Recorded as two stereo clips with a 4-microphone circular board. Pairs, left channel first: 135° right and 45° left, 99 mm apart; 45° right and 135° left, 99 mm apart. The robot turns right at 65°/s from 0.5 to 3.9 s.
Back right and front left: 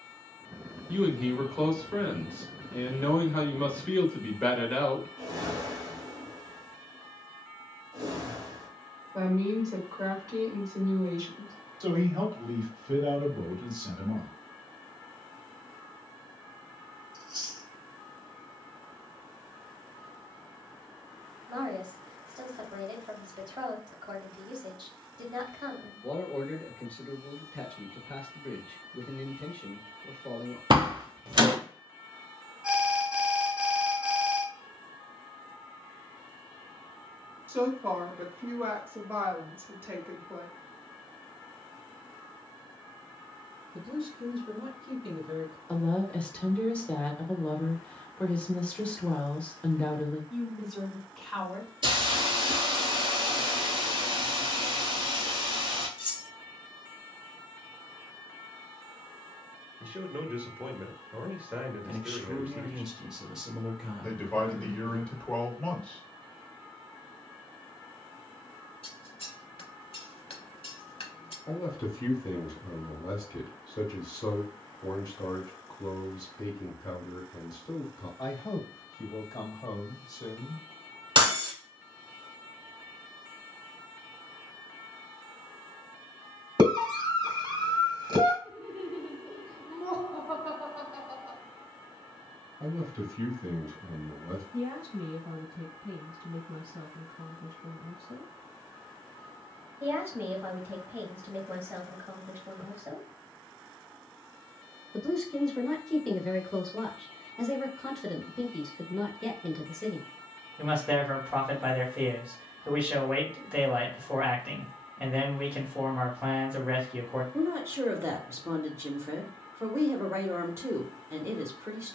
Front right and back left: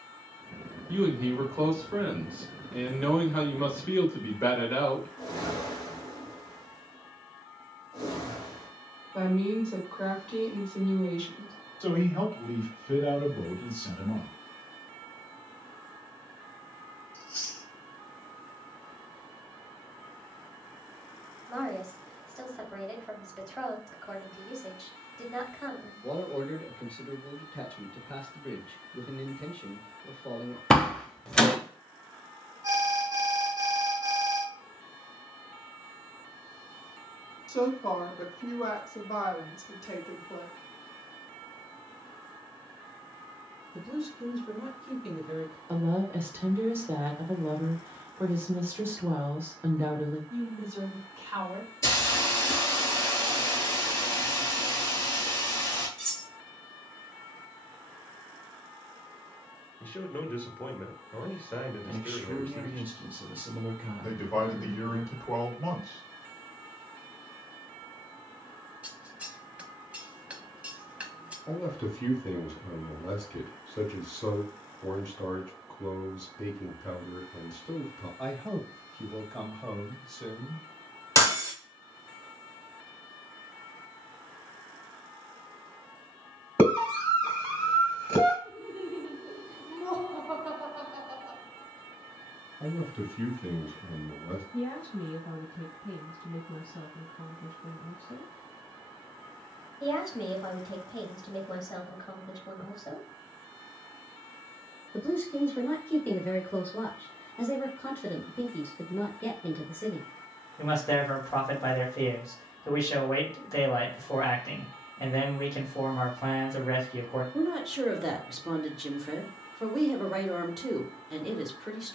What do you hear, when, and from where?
0.9 s a man speaking: 95° left, 0.9 m; by 5.1 s 70° right, 0.9 m
5.2 s a whoosh: straight ahead, 1.7 m
9.1 s a woman speaking: 35° left, 1.8 m
11.8 s a man speaking: 20° left, 2.0 m
17.1 s chewing: 25° left, 1.4 m
21.5 s a woman speaking: 40° left, 1.8 m
26.0 s a man speaking: 95° right, 0.8 m
30.7 s a door slam: 35° left, 0.8 m
32.6 s an alarm: 120° left, 0.6 m
37.5 s a woman speaking: 15° right, 1.1 m
43.7 s a woman speaking: 45° left, 2.0 m
45.7 s a woman speaking: 165° left, 0.9 m
50.3 s a woman speaking: 140° left, 1.3 m
51.8 s a hiss: 15° left, 1.1 m
56.0 s cutlery clinking: 125° right, 1.0 m
59.8 s a man speaking: 5° right, 0.8 m
61.8 s a man speaking: 120° left, 1.0 m
64.0 s a man speaking: 65° right, 1.3 m
68.8 s scissors: 150° right, 0.7 m
71.5 s a man speaking: 115° right, 1.3 m
78.2 s a man speaking: 130° right, 1.3 m
81.2 s breaking glass: 15° left, 1.8 m
86.6 s a scream: 20° left, 2 m
88.5 s laughter: 85° left, 1.1 m
92.6 s a man speaking: 75° left, 1.3 m
94.5 s a woman speaking: 25° left, 2 m
99.8 s a woman speaking: 10° right, 1.8 m
104.9 s a woman speaking: 60° right, 0.8 m
110.6 s a man speaking: 25° right, 1.1 m
117.3 s a woman speaking: 50° left, 0.9 m